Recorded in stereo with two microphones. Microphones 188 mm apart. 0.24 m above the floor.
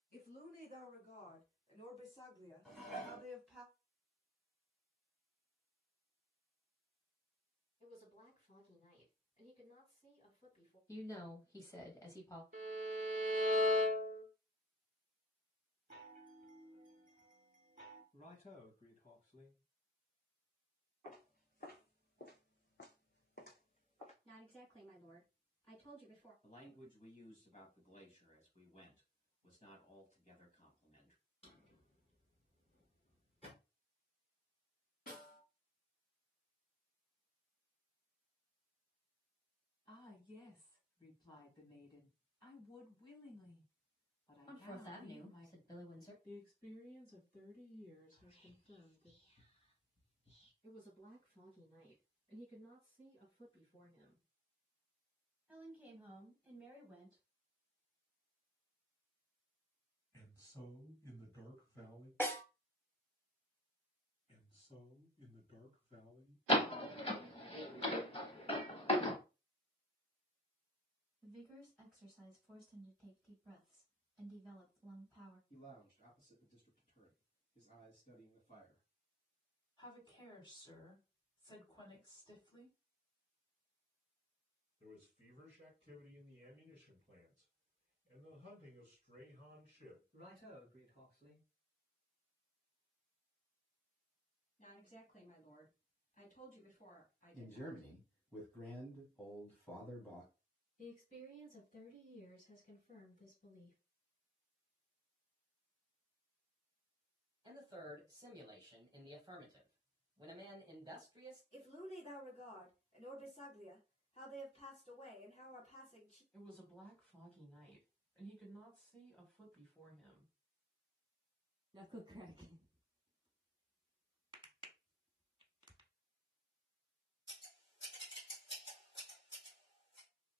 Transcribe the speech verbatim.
If Lune thou regard, and or Bisaglia, how they have passed. It was a black, foggy night, and he could not see a foot before. You know, he said as he paused. Right-o, agreed Hawksley. Not exactly, my lord. I told you before. The language we used about the glacier as we went was not altogether complimentary. Ah, yes, replied the maiden. I would willingly. But I On Fourth Avenue, my... said Billy Windsor. The experience of thirty years has confirmed that... It was a black, foggy night, and he could not see a foot before him. Helen came home, and Mary went. And so, in the dark valley... And so, in the dark valley... The vigorous exercise forced him to take deep breaths and developed lung power. He lounged opposite the district attorney, his eyes studying the fire. Have a care, sir, said Quenix stiffly. There was feverish activity in the ammunition plants, and the hunting of stray Han ship. Right-o, agreed Hawksley. Not exactly, my lord. I told you before I did. In Germany, with grand old Father Bach. The experience of thirty years has confirmed this belief. And the third, simulation in the affirmative. When a man industrious... If Lune thou regard, and or Bisaglia, how they have passed away, and how are passing... It was a black, foggy night, and he could not see a foot before him. Knuckle cracking.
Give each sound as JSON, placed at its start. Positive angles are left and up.
{"t": 0.1, "sound": "a woman speaking", "side_deg": 55, "distance_m": 2.0}
{"t": 2.6, "sound": "dishes clattering", "side_deg": 0, "distance_m": 1.3}
{"t": 7.8, "sound": "a woman speaking", "side_deg": 40, "distance_m": 1.8}
{"t": 10.9, "sound": "a woman speaking", "side_deg": 20, "distance_m": 1.0}
{"t": 12.5, "sound": "a violin", "side_deg": -50, "distance_m": 0.9}
{"t": 15.9, "sound": "a chime", "side_deg": -50, "distance_m": 0.8}
{"t": 18.1, "sound": "a man speaking", "side_deg": 40, "distance_m": 1.3}
{"t": 21.1, "sound": "footsteps", "side_deg": 45, "distance_m": 1.4}
{"t": 24.2, "sound": "a woman speaking", "side_deg": 30, "distance_m": 1.9}
{"t": 26.4, "sound": "a man speaking", "side_deg": 40, "distance_m": 1.3}
{"t": 31.4, "sound": "a drawer", "side_deg": 30, "distance_m": 1.4}
{"t": 35.1, "sound": "a snare drum", "side_deg": 55, "distance_m": 2.0}
{"t": 39.9, "sound": "a woman speaking", "side_deg": 25, "distance_m": 1.7}
{"t": 44.5, "sound": "a woman speaking", "side_deg": 20, "distance_m": 1.2}
{"t": 46.2, "sound": "a woman speaking", "side_deg": 50, "distance_m": 2.5}
{"t": 48.1, "sound": "whispering", "side_deg": 35, "distance_m": 1.2}
{"t": 50.6, "sound": "a woman speaking", "side_deg": 30, "distance_m": 1.9}
{"t": 55.5, "sound": "a woman speaking", "side_deg": -10, "distance_m": 1.2}
{"t": 60.1, "sound": "a man speaking", "side_deg": 15, "distance_m": 1.9}
{"t": 62.2, "sound": "a snare drum", "side_deg": 15, "distance_m": 0.6}
{"t": 64.3, "sound": "a man speaking", "side_deg": 30, "distance_m": 1.4}
{"t": 66.5, "sound": "a door slam", "side_deg": 30, "distance_m": 0.7}
{"t": 71.2, "sound": "a woman speaking", "side_deg": 0, "distance_m": 1.5}
{"t": 75.5, "sound": "a man speaking", "side_deg": 50, "distance_m": 2.0}
{"t": 79.8, "sound": "a woman speaking", "side_deg": 25, "distance_m": 1.6}
{"t": 84.8, "sound": "a man speaking", "side_deg": 30, "distance_m": 2.5}
{"t": 90.1, "sound": "a man speaking", "side_deg": 65, "distance_m": 2.5}
{"t": 94.6, "sound": "a woman speaking", "side_deg": 45, "distance_m": 1.4}
{"t": 97.3, "sound": "a man speaking", "side_deg": 10, "distance_m": 1.6}
{"t": 100.8, "sound": "a woman speaking", "side_deg": 50, "distance_m": 1.8}
{"t": 107.5, "sound": "a man speaking", "side_deg": -20, "distance_m": 1.0}
{"t": 111.5, "sound": "a woman speaking", "side_deg": 35, "distance_m": 1.5}
{"t": 116.3, "sound": "a woman speaking", "side_deg": 5, "distance_m": 1.4}
{"t": 121.7, "sound": "a crack", "side_deg": -25, "distance_m": 0.7}
{"t": 127.3, "sound": "scissors", "side_deg": 85, "distance_m": 1.8}